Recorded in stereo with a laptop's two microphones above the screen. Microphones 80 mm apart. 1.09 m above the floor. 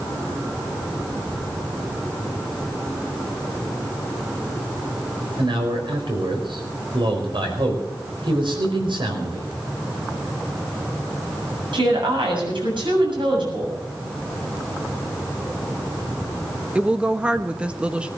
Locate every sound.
5.4 s a man speaking: 85° right, 5 m
11.7 s a woman speaking: 85° right, 7 m
16.8 s a woman speaking: 15° right (ahead or behind), 1.2 m